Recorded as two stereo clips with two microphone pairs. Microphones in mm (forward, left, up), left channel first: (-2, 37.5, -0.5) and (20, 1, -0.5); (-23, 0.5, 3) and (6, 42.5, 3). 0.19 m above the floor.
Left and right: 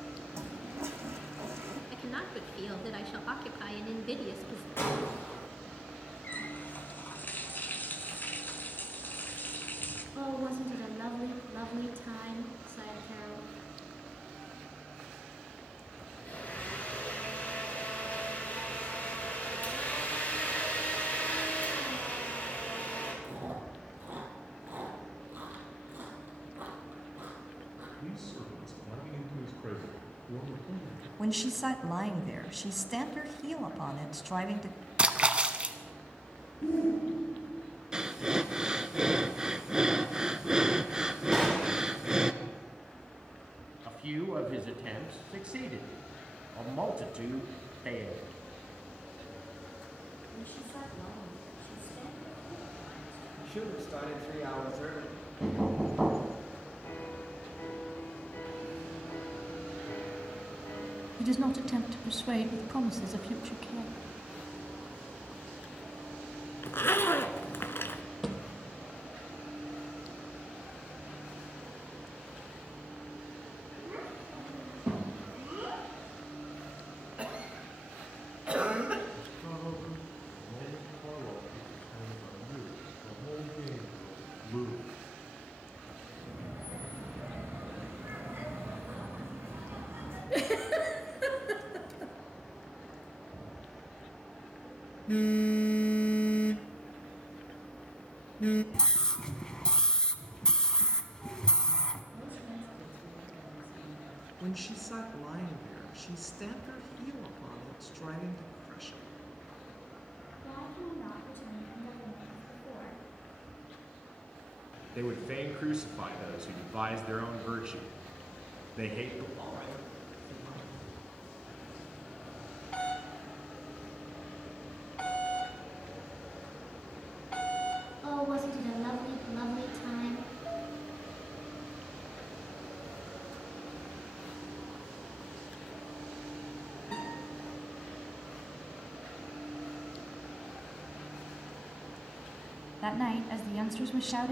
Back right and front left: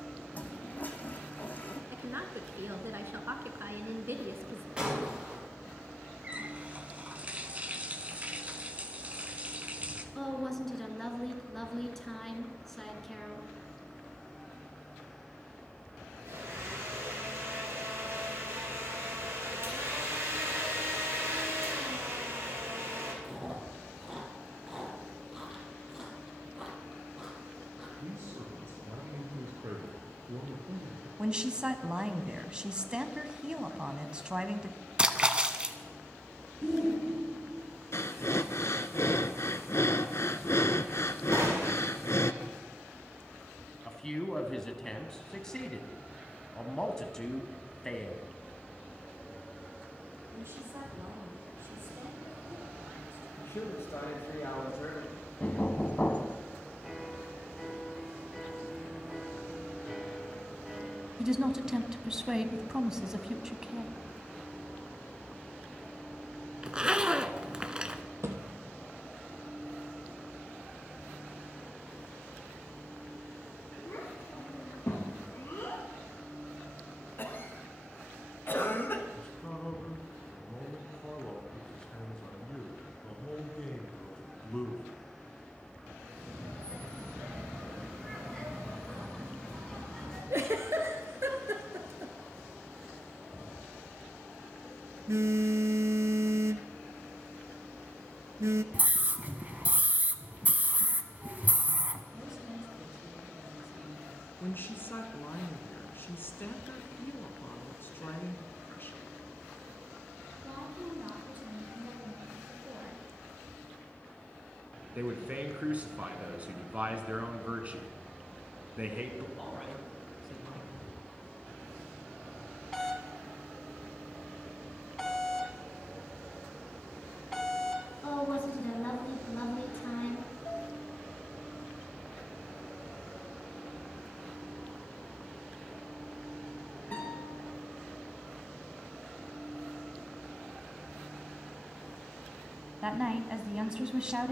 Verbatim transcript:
I cannot but feel that I shall occupy an invidious position. Oh, wasn't it a lovely, lovely time, sighed Carol. When she sat lying there, she stamped her heel upon it, striving to... A few of his attempts succeeded. A multitude failed. When she sat lying there, she stamped her heel upon it. You should have started three hours early. He does not attempt to persuade with promises of future care. Mm. Mm. When she sat lying there, she stamped her heel upon it, striving to crush it. Why can you not return from the woman before? They would fain crucify those who devise their own virtue. They hate the law. Wasn't it a lovely, lovely time? That night, as the youngsters were shouting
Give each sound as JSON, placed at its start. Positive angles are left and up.
{"t": 0.3, "sound": "a toilet flushing", "azimuth_deg": -75, "distance_m": 1.7}
{"t": 1.9, "sound": "a woman speaking", "azimuth_deg": 35, "distance_m": 1.7}
{"t": 4.8, "sound": "breaking glass", "azimuth_deg": 120, "distance_m": 9.0}
{"t": 6.2, "sound": "a running tap", "azimuth_deg": 105, "distance_m": 1.1}
{"t": 10.2, "sound": "a woman speaking", "azimuth_deg": -45, "distance_m": 2.5}
{"t": 16.2, "sound": "a blender", "azimuth_deg": 75, "distance_m": 6.0}
{"t": 23.2, "sound": "chewing", "azimuth_deg": -25, "distance_m": 4.0}
{"t": 28.0, "sound": "a man speaking", "azimuth_deg": 40, "distance_m": 2.5}
{"t": 31.2, "sound": "a woman speaking", "azimuth_deg": 30, "distance_m": 1.0}
{"t": 35.0, "sound": "a splash", "azimuth_deg": -10, "distance_m": 0.9}
{"t": 36.6, "sound": "a shout", "azimuth_deg": 135, "distance_m": 2.5}
{"t": 37.9, "sound": "breathing", "azimuth_deg": -135, "distance_m": 0.7}
{"t": 41.3, "sound": "a gunshot", "azimuth_deg": 35, "distance_m": 4.5}
{"t": 43.9, "sound": "a man speaking", "azimuth_deg": -70, "distance_m": 1.2}
{"t": 50.3, "sound": "a woman speaking", "azimuth_deg": 80, "distance_m": 5.5}
{"t": 53.4, "sound": "a man speaking", "azimuth_deg": -155, "distance_m": 5.5}
{"t": 55.4, "sound": "knocking", "azimuth_deg": -140, "distance_m": 0.8}
{"t": 56.8, "sound": "a piano", "azimuth_deg": 140, "distance_m": 1.9}
{"t": 61.2, "sound": "a woman speaking", "azimuth_deg": 5, "distance_m": 1.0}
{"t": 66.6, "sound": "a zipper", "azimuth_deg": 120, "distance_m": 0.8}
{"t": 68.2, "sound": "a thud", "azimuth_deg": 30, "distance_m": 1.9}
{"t": 73.8, "sound": "a child speaking", "azimuth_deg": -95, "distance_m": 3.5}
{"t": 77.2, "sound": "a cough", "azimuth_deg": -115, "distance_m": 2.0}
{"t": 79.1, "sound": "a man speaking", "azimuth_deg": 165, "distance_m": 2.5}
{"t": 86.1, "sound": "laughter", "azimuth_deg": -55, "distance_m": 9.5}
{"t": 90.3, "sound": "a giggle", "azimuth_deg": 30, "distance_m": 1.8}
{"t": 95.1, "sound": "a phone buzzing", "azimuth_deg": 65, "distance_m": 0.5}
{"t": 98.7, "sound": "a scream", "azimuth_deg": 65, "distance_m": 1.2}
{"t": 102.1, "sound": "a woman speaking", "azimuth_deg": -20, "distance_m": 4.5}
{"t": 104.4, "sound": "a woman speaking", "azimuth_deg": -155, "distance_m": 1.7}
{"t": 110.4, "sound": "a woman speaking", "azimuth_deg": 100, "distance_m": 4.0}
{"t": 115.0, "sound": "a man speaking", "azimuth_deg": 5, "distance_m": 1.9}
{"t": 119.4, "sound": "a woman speaking", "azimuth_deg": -35, "distance_m": 4.0}
{"t": 122.7, "sound": "a doorbell", "azimuth_deg": 155, "distance_m": 2.0}
{"t": 128.0, "sound": "a woman speaking", "azimuth_deg": -160, "distance_m": 2.0}
{"t": 130.4, "sound": "dishes clattering", "azimuth_deg": -150, "distance_m": 2.5}
{"t": 136.9, "sound": "a guitar", "azimuth_deg": 175, "distance_m": 9.5}
{"t": 142.8, "sound": "a woman speaking", "azimuth_deg": 40, "distance_m": 1.2}